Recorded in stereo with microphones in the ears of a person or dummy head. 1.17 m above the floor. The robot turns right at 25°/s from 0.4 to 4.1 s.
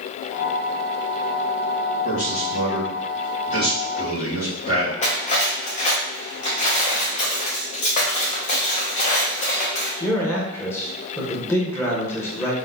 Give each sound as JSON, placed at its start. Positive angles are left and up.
{"t": 2.0, "sound": "a man speaking", "azimuth_deg": 85, "distance_m": 2.0}
{"t": 5.0, "sound": "cutlery clinking", "side_deg": 40, "distance_m": 0.8}
{"t": 10.0, "sound": "a man speaking", "side_deg": 15, "distance_m": 0.9}